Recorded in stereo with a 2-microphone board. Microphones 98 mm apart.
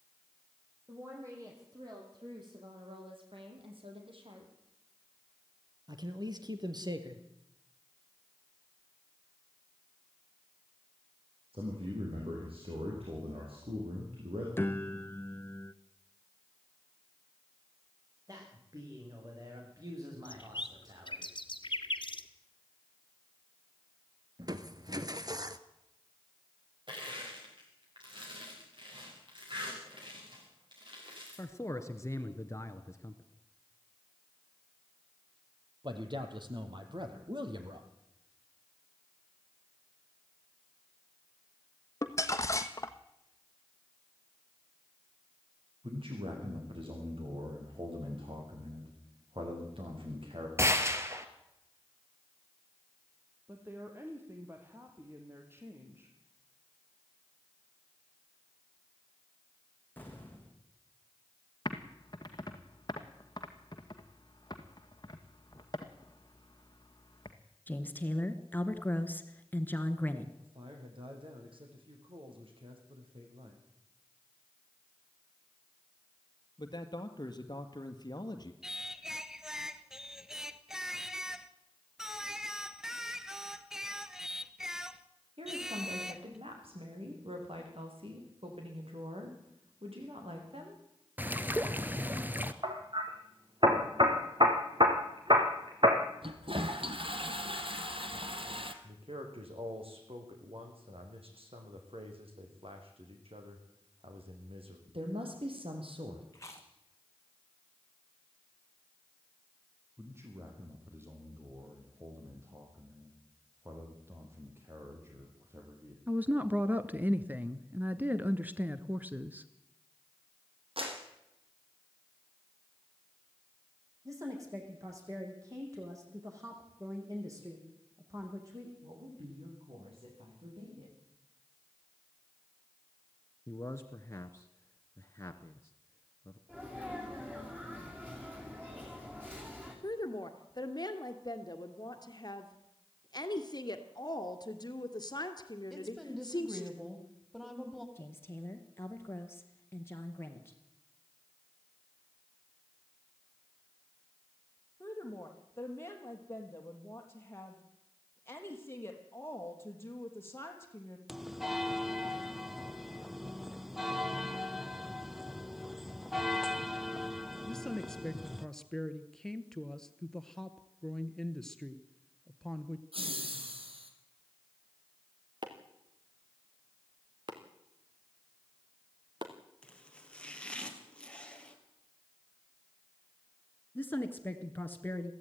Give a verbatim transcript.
The warm radiance thrilled through Savonarola's frame, and so did the shout. I can at least keep them sacred. Some of you remember a story told in our schoolroom to the Red Room. That being over there abuses my hospitality. Arthoris examined the dial of his compass. But you doubtless know my brother, William Rowe. Wouldn't you wrap him up at his own door and hold him in talk a minute, while I looked on from the carriage? But they are anything but happy in their change. James Taylor, Albert Gross, and John Grennan. The fire had died down except a few coals which cast but a faint light. But that doctor is a doctor in theology. Here are some dissected maps, Mary, replied Elsie, opening a drawer. Would you not like them? The characters all spoke at once, and I missed some of the phrases they flashed at each other. I was in misery. There must be some sort. Wouldn't you wrap him up at his own door and hold him in talk a minute, while I looked on from the carriage or whatever he had? I was not brought up to anything, and I did understand horses. This unexpected prosperity came to us through the hop-growing industry, upon which we... What would be your course if I forbade it? He was, perhaps, the happiest of... Furthermore, that a man like Benda would want to have anything at all to do with the science community... It's been disagreeable, but I'm a block... James Taylor, Albert Gross, and John Grennan. Furthermore, that a man like Benda would want to have anything at all to do with the science community... This unexpected prosperity came to us through the hop-growing industry, upon which... This unexpected prosperity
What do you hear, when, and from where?
0.9 s a woman speaking: 30° right (ahead or behind), 4.5 m; by 4.5 s 65° right (ahead or behind), 4.5 m
5.9 s a man speaking: 45° right (ahead or behind), 2 m
11.5 s a man speaking: 75° right (ahead or behind), 5.5 m
14.6 s a piano: 25° left (ahead or behind), 1.0 m
18.3 s a man speaking: 40° right (ahead or behind), 8.5 m
20.2 s a bird: 55° left (ahead or behind), 1.5 m
24.4 s crushing: 45° right (ahead or behind), 1.1 m
26.9 s crushing: 55° right (ahead or behind), 8 m
31.4 s a man speaking: 30° left (ahead or behind), 1.3 m
35.8 s a man speaking: 55° right (ahead or behind), 3 m
42.0 s crumpling: 35° left (ahead or behind), 1.3 m
45.8 s a man speaking: 65° right (ahead or behind), 7.5 m
50.6 s a gunshot: 30° right (ahead or behind), 1.8 m
53.5 s a woman speaking: 25° right (ahead or behind), 4 m
60.0 s an explosion: 20° left (ahead or behind), 4.5 m
61.6 s typing on a keyboard: 40° left (ahead or behind), 2 m
67.7 s a woman speaking: 20° left (ahead or behind), 1.6 m
70.4 s a man speaking: 65° right (ahead or behind), 5.5 m
76.6 s a man speaking: 45° left (ahead or behind), 1.9 m
78.6 s singing: 5° right (ahead or behind), 1.0 m
85.4 s a woman speaking: 80° right, 6.5 m
91.2 s a bird: 20° right (ahead or behind), 1.2 m
92.6 s hammering: 55° right (ahead or behind), 3 m
96.2 s a toilet flushing: 65° right (ahead or behind), 1.9 m
98.8 s a man speaking: 75° right (ahead or behind), 5 m
104.9 s a woman speaking: 70° right (ahead or behind), 4 m
106.3 s chewing: 30° left (ahead or behind), 2.5 m
110.0 s a man speaking: 25° right (ahead or behind), 5 m
116.1 s a woman speaking: 20° right (ahead or behind), 1.1 m
120.8 s a clap: 70° right (ahead or behind), 4 m
124.0 s a woman speaking: 35° right (ahead or behind), 7 m
128.8 s a woman speaking: 80° right, 7.5 m
133.5 s a man speaking: 30° left (ahead or behind), 1.2 m
136.5 s a sneeze: 15° right (ahead or behind), 5.5 m
139.8 s a woman speaking: 45° left (ahead or behind), 1.9 m
145.7 s a woman speaking: centre (ahead or behind), 4 m
147.9 s a woman speaking: 25° left (ahead or behind), 2.5 m
154.8 s a woman speaking: 25° left (ahead or behind), 3.5 m
161.1 s a bell: centre (ahead or behind), 0.7 m
167.5 s a woman speaking: 5° left (ahead or behind), 1.5 m
172.9 s laughter: 75° right (ahead or behind), 4 m
175.4 s chopping: 50° right (ahead or behind), 2.5 m
179.6 s chopping: 10° left (ahead or behind), 2.5 m
183.8 s a woman speaking: 20° left (ahead or behind), 1.5 m